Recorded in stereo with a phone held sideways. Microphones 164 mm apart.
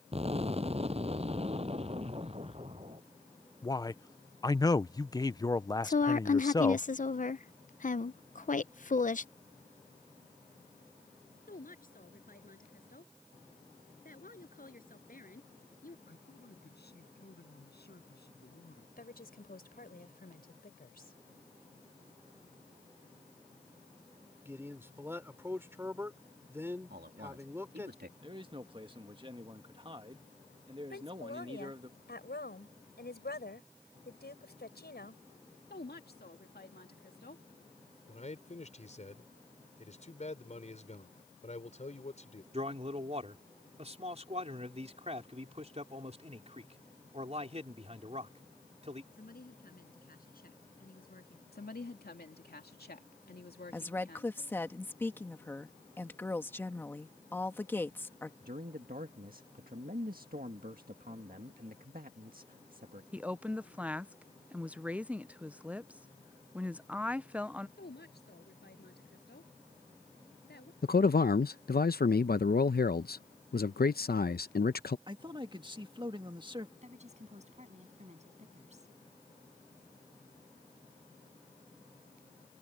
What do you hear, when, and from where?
0.1 s an explosion: 40° right (ahead or behind)
3.6 s a man speaking: 25° left (ahead or behind)
5.8 s a woman speaking: 50° left (ahead or behind)
11.5 s a woman speaking: 60° left (ahead or behind)
16.1 s a man speaking: 80° left
19.0 s a woman speaking: 65° left (ahead or behind)
24.4 s a man speaking: 15° right (ahead or behind)
26.9 s a man speaking: 75° right (ahead or behind)
28.2 s a man speaking: 30° right (ahead or behind)
30.9 s a woman speaking: 80° left
35.7 s a woman speaking: 75° left (ahead or behind)
38.1 s a man speaking: 45° left (ahead or behind)
42.5 s a man speaking: 40° right (ahead or behind)
49.1 s a woman speaking: 65° left (ahead or behind)
51.5 s a woman speaking: 75° left (ahead or behind)
53.7 s a woman speaking: 15° left (ahead or behind)
58.4 s a man speaking: 65° right (ahead or behind)
63.1 s a woman speaking: 10° right (ahead or behind)
67.8 s a woman speaking: 85° left
70.8 s a man speaking: 70° left (ahead or behind)
75.1 s a man speaking: 30° right (ahead or behind)
76.8 s a woman speaking: 45° right (ahead or behind)